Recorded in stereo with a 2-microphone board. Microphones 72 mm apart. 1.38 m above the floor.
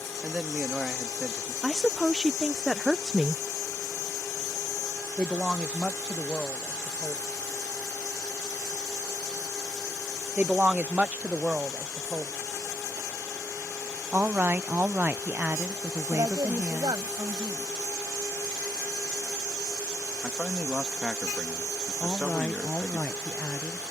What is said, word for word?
And then Leonora had said to him, I suppose she thinks that hurts me. They belong as much to the world as the polar. They belong as much to the world as the polar. All right, all right, he added with a wave of the hand. I finally lost track of bringing. All right, all right, he added.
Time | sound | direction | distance
0.2 | a man speaking | 20° right (ahead or behind) | ?
1.6 | a woman speaking | 5° right (ahead or behind) | ?
5.2 | a woman speaking | 5° left (ahead or behind) | ?
10.4 | a woman speaking | 20° right (ahead or behind) | ?
14.1 | a woman speaking | 30° right (ahead or behind) | ?
16.1 | a woman speaking | 80° right | ?
20.2 | a man speaking | 10° right (ahead or behind) | ?
22.0 | a woman speaking | 25° left (ahead or behind) | ?